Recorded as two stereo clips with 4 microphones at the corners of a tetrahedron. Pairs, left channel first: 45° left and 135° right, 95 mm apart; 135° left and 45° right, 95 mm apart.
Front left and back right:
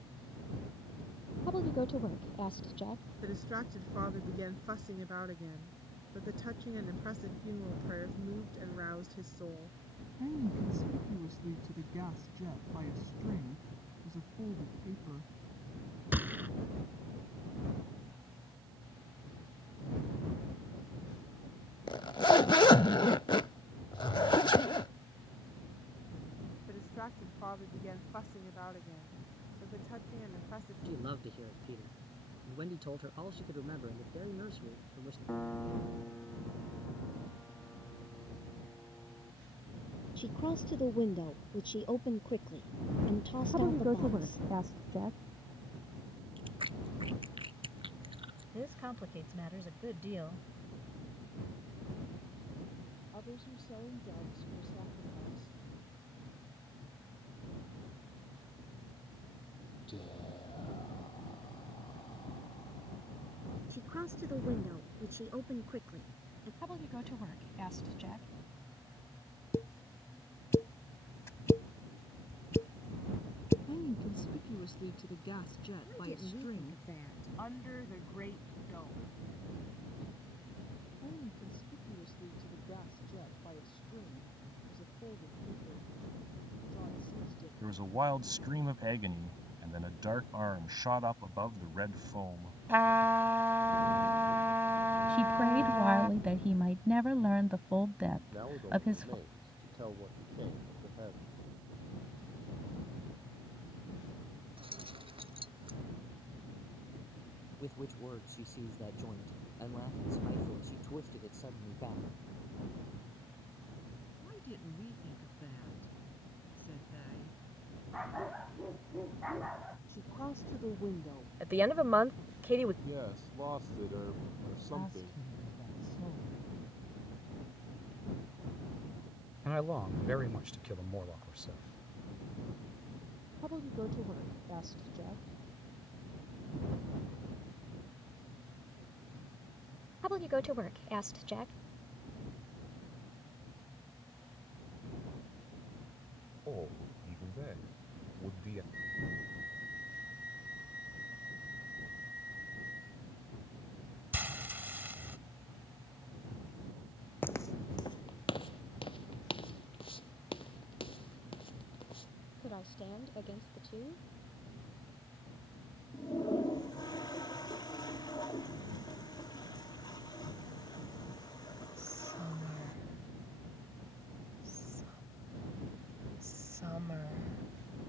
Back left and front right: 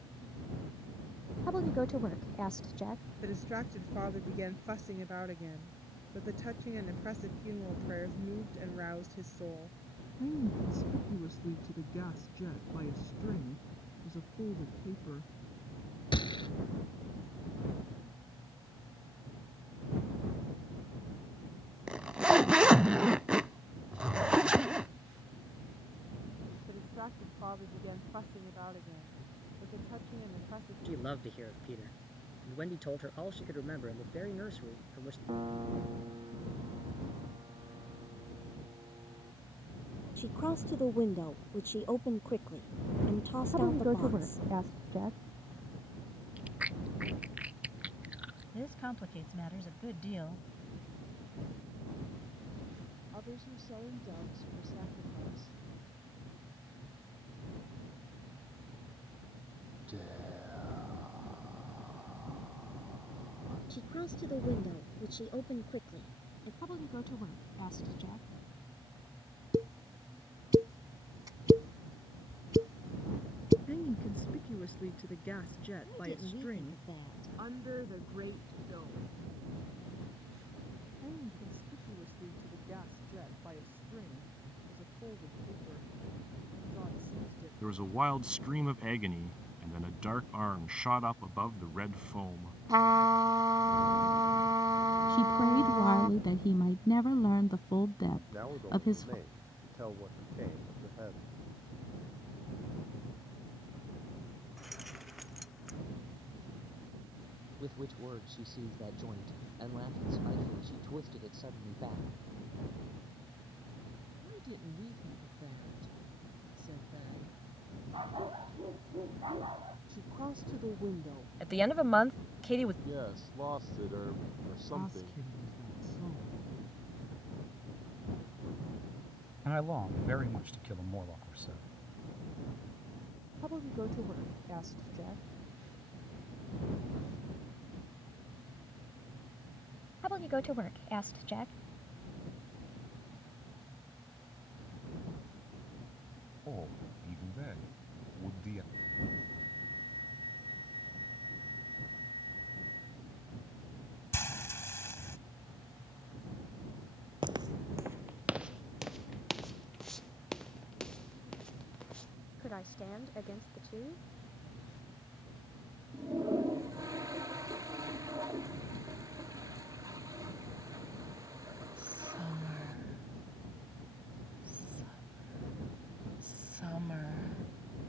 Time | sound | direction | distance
1.5 | a woman speaking | 55° left | ?
3.2 | a woman speaking | 95° right | ?
10.2 | a woman speaking | straight behind | ?
16.1 | a gunshot | 155° left | ?
21.9 | a zipper | 30° left | ?
26.7 | a woman speaking | 15° right | ?
30.9 | a man speaking | 140° right | ?
35.3 | a piano | 30° right | ?
40.2 | a woman speaking | 70° left | ?
43.5 | a woman speaking | 90° right | ?
46.4 | chewing | 120° right | ?
48.5 | a woman speaking | 170° right | ?
53.1 | a woman speaking | 5° left | ?
59.9 | whispering | 30° left | ?
63.7 | a woman speaking | 165° left | ?
66.6 | a woman speaking | 130° left | ?
69.5 | a pop | 10° right | ?
73.7 | a woman speaking | 60° left | ?
75.8 | a woman speaking | 105° left | ?
77.4 | a woman speaking | 20° right | ?
81.0 | a woman speaking | 25° left | ?
87.6 | a man speaking | 120° right | ?
92.7 | a trumpet | 75° right | ?
95.1 | a woman speaking | 150° left | ?
98.2 | a man speaking | 105° right | ?
104.6 | keys jangling | 135° right | ?
107.6 | a man speaking | 10° right | ?
114.2 | a woman speaking | 25° right | ?
117.9 | a dog barking | 45° right | ?
119.9 | a woman speaking | 15° right | ?
121.4 | a woman speaking | 140° right | ?
122.8 | a man speaking | 85° right | ?
124.7 | a woman speaking | 50° left | ?
129.4 | a man speaking | 75° right | ?
133.4 | a woman speaking | 95° right | ?
140.0 | a woman speaking | 160° left | ?
146.5 | a man speaking | 105° right | ?
148.7 | a flute | 150° left | ?
154.1 | frying | 170° left | ?
157.2 | footsteps | 20° right | ?
162.4 | a woman speaking | 60° left | ?
165.9 | a toilet flushing | 5° left | ?
171.8 | whispering | 110° right | ?